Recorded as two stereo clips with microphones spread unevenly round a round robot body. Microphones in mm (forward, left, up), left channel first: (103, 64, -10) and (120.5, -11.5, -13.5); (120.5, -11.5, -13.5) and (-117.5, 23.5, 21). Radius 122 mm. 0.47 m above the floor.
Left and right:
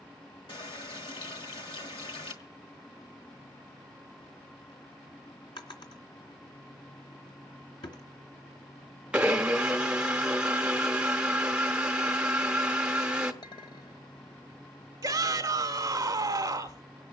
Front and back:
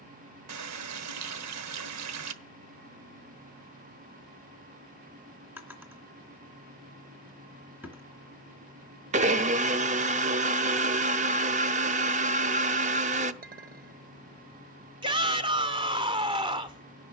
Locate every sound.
0.5 s a running tap: 150° left, 1.2 m
5.6 s a drawer: 90° left, 3 m
9.1 s a blender: 140° right, 0.8 m
13.4 s a clink: 115° left, 1.1 m
15.0 s a shout: 115° right, 1.5 m